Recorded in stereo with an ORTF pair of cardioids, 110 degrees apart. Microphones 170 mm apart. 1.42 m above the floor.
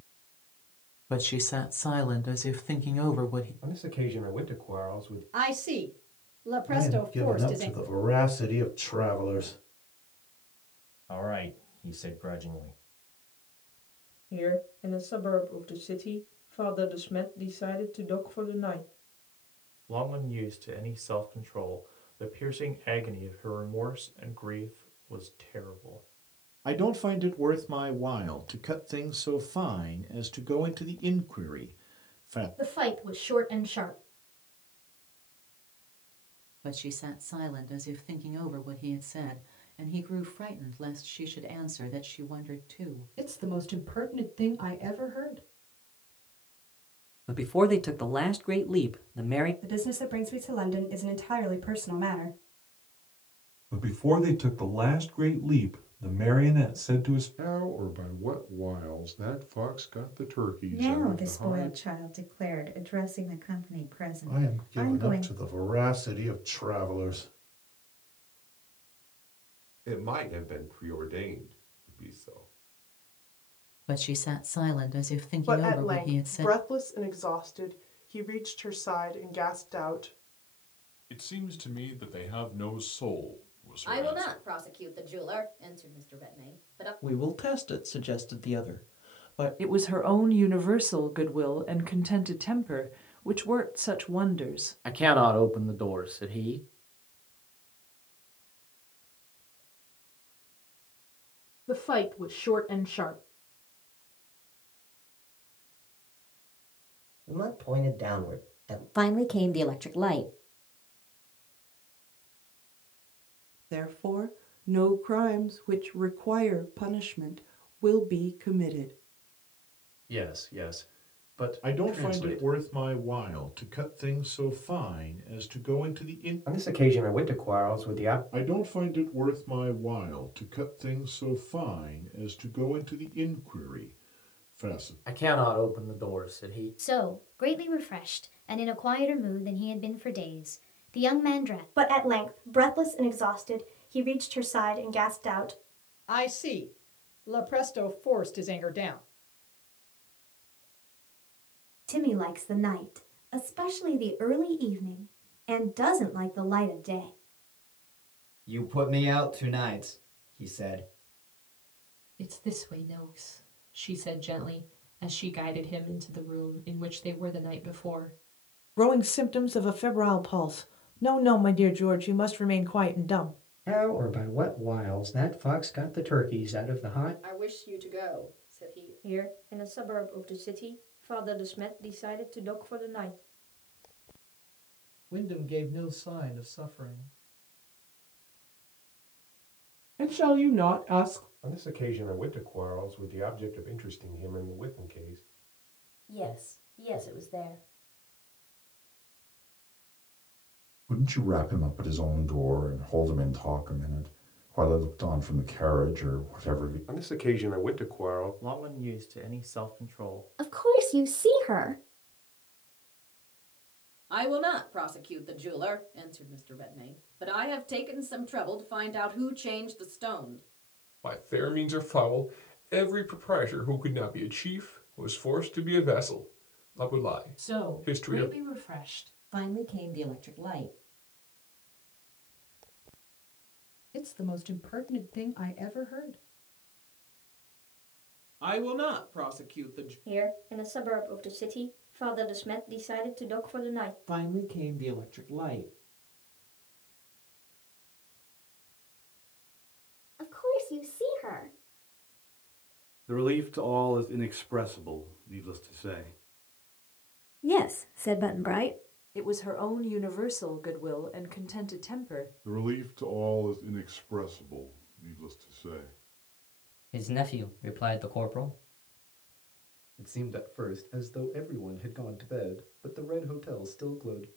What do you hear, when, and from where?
1.1 s a woman speaking: 15° left, 0.7 m
3.6 s a man speaking: 30° right, 1.4 m
5.3 s a woman speaking: 55° right, 0.8 m
6.7 s a man speaking: 25° left, 1.0 m
11.1 s a man speaking: 20° left, 1.1 m
14.3 s a woman speaking: 45° left, 0.7 m
19.9 s a man speaking: 50° right, 1.0 m
26.6 s a man speaking: 25° right, 0.6 m
32.6 s a woman speaking: 35° right, 1.4 m
36.6 s a woman speaking: 65° right, 0.8 m
43.2 s a woman speaking: 45° right, 1.4 m
47.3 s a man speaking: 5° left, 0.6 m
49.6 s a woman speaking: 35° right, 1.5 m
53.7 s a man speaking: 20° right, 1.1 m
57.4 s a man speaking: 65° right, 0.7 m
60.7 s a woman speaking: 70° right, 1.0 m
64.3 s a man speaking: 25° right, 1.1 m
69.9 s a man speaking: 50° right, 1.0 m
73.9 s a woman speaking: 60° left, 0.5 m
75.5 s a woman speaking: 25° left, 0.8 m
81.1 s a man speaking: 35° left, 0.8 m
83.8 s a woman speaking: 25° right, 1.1 m
87.0 s a woman speaking: 50° left, 0.7 m
89.6 s a woman speaking: 10° right, 0.6 m
94.8 s a man speaking: 5° right, 0.6 m
101.7 s a woman speaking: 25° left, 0.5 m
107.3 s a man speaking: 35° right, 1.3 m
109.0 s a woman speaking: 5° left, 0.6 m
113.7 s a woman speaking: 65° right, 0.5 m
120.1 s a man speaking: 25° right, 1.2 m
121.6 s a man speaking: 10° right, 1.1 m
126.5 s a man speaking: 20° right, 1.2 m
128.3 s a man speaking: 30° right, 0.7 m
135.1 s a man speaking: 20° left, 1.0 m
136.8 s a woman speaking: 60° left, 0.6 m
141.8 s a woman speaking: 45° right, 1.1 m
146.1 s a woman speaking: 55° left, 0.6 m
151.9 s a woman speaking: 70° right, 1.0 m
158.5 s a man speaking: 30° right, 1.4 m
162.2 s a woman speaking: 40° right, 1.5 m
168.8 s a woman speaking: 40° left, 0.5 m
173.7 s a man speaking: 10° left, 1.1 m
177.2 s a woman speaking: 40° right, 1.1 m
179.0 s a woman speaking: 60° right, 0.9 m
185.1 s a man speaking: 35° right, 1.4 m
190.0 s a woman speaking: 50° right, 0.5 m
191.4 s a man speaking: 35° right, 1.4 m
196.1 s a woman speaking: 30° left, 1.0 m
200.9 s a man speaking: 20° right, 1.2 m
206.9 s a man speaking: straight ahead, 0.8 m
208.4 s a man speaking: 20° right, 0.7 m
210.4 s a woman speaking: 30° right, 0.6 m
214.1 s a woman speaking: 30° right, 1.0 m
221.0 s a man speaking: 20° left, 1.1 m
227.4 s a woman speaking: 45° right, 1.3 m
229.3 s a woman speaking: 60° right, 1.1 m
233.9 s a woman speaking: 55° left, 0.7 m
238.4 s a woman speaking: 45° right, 0.7 m
240.1 s a woman speaking: 45° right, 1.0 m
244.1 s a woman speaking: 65° right, 0.8 m
250.2 s a woman speaking: 10° left, 1.0 m
253.1 s a man speaking: 10° right, 0.7 m
257.4 s a woman speaking: 15° left, 0.5 m
259.1 s a woman speaking: 20° left, 0.7 m
262.4 s a man speaking: 25° right, 0.5 m
266.9 s a man speaking: 65° left, 0.6 m
270.0 s a man speaking: 5° right, 1.1 m